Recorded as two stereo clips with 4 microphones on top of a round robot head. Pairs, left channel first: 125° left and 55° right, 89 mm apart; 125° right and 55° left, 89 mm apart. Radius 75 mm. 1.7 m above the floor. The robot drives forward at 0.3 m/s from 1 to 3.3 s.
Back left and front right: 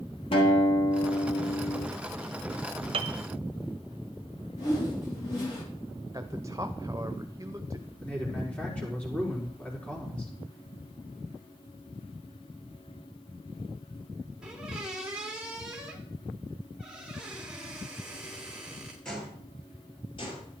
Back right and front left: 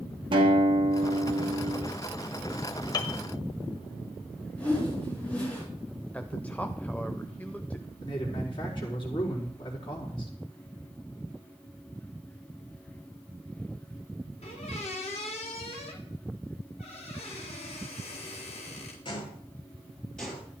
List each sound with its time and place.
0.3 s a guitar: 95° left, 2.5 m; by 1.9 s 100° left, 2.5 m
2.9 s a piano: 75° right, 0.9 m; by 3.2 s 85° right, 0.8 m
4.6 s a whoosh: 165° left, 7.5 m
6.1 s a man speaking: 65° right, 0.5 m
8.0 s a man speaking: 160° right, 4.5 m
14.4 s a squeak: 140° right, 2 m
19.1 s footsteps: 150° right, 1.9 m; by 20.5 s 145° left, 2.5 m